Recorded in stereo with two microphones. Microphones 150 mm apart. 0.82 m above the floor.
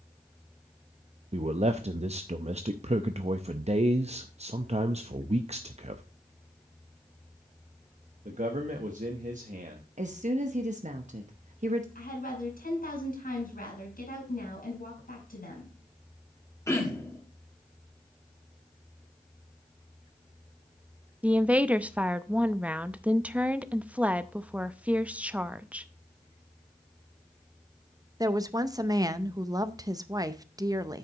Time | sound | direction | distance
1.3 | a man speaking | 45° right (ahead or behind) | 0.5 m
8.2 | a man speaking | 55° right (ahead or behind) | 1.0 m
10.0 | a woman speaking | 50° right (ahead or behind) | 0.8 m
11.9 | a woman speaking | 65° left (ahead or behind) | 5 m
16.7 | throat clearing | 20° left (ahead or behind) | 2 m
21.2 | a woman speaking | 10° right (ahead or behind) | 0.5 m
28.2 | a woman speaking | 25° right (ahead or behind) | 0.5 m